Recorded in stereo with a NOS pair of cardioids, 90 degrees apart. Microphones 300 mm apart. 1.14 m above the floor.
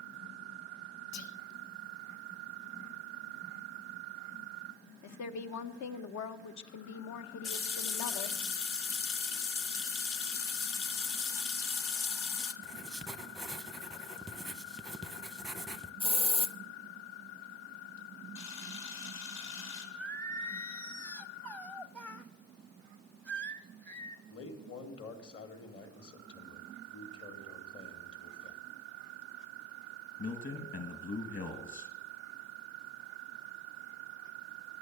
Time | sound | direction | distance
1.1 | whispering | 65° left | 0.8 m
5.0 | a woman speaking | 65° left | 0.9 m
7.4 | a running tap | 50° left | 1.0 m
12.6 | writing | straight ahead | 0.7 m
16.0 | a hiss | 20° left | 0.5 m
18.4 | a camera shutter | 65° left | 2 m
19.9 | singing | 5° left | 0.6 m
24.3 | a man speaking | 50° left | 1.9 m
30.2 | a man speaking | 40° left | 2 m